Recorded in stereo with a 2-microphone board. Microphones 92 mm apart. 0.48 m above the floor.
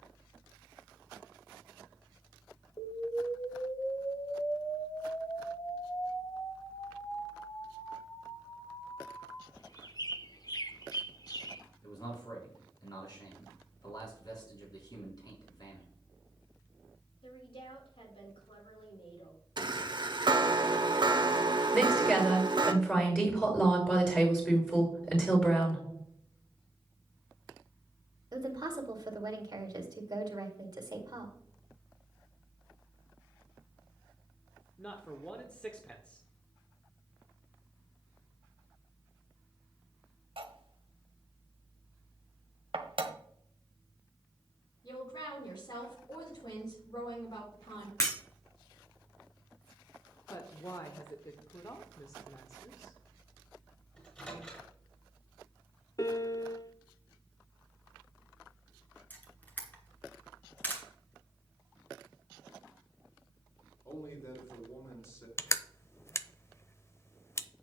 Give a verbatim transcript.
It was not afraid and not ashamed. The last vestige of the human taint had vanished. The redoubt had been cleverly made over. Mix together and fry in deep hot lard by the tablespoonful until brown. It was impossible for the wedding carriages to go directly to Saint Paul. Not for one and sixpence. You'll drown yourself or the twins rowing about the pond. But why has it been put off, Mister Masters? Only that if a woman's sick.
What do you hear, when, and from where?
2.8 s an explosion: 45° left (ahead or behind), 1.4 m
9.5 s a bird: 45° left (ahead or behind), 0.7 m
11.8 s a man speaking: 50° left (ahead or behind), 4.5 m
17.2 s a woman speaking: 80° left, 5 m
19.6 s a chime: 55° right (ahead or behind), 1.0 m
21.7 s a woman speaking: 20° left (ahead or behind), 6 m
28.3 s a woman speaking: 45° right (ahead or behind), 2.0 m
34.8 s a man speaking: 15° left (ahead or behind), 1.0 m
40.4 s cutlery clinking: 70° right (ahead or behind), 1.2 m
44.8 s a woman speaking: 50° left (ahead or behind), 5 m
48.0 s breaking glass: 35° left (ahead or behind), 2.5 m
50.3 s a woman speaking: 40° left (ahead or behind), 1.0 m
54.0 s a microwave: 15° left (ahead or behind), 5.5 m
56.0 s a piano: 40° left (ahead or behind), 0.5 m
59.1 s a camera shutter: 20° left (ahead or behind), 2 m
63.9 s a man speaking: 35° left (ahead or behind), 2 m
65.4 s crushing: 30° left (ahead or behind), 0.5 m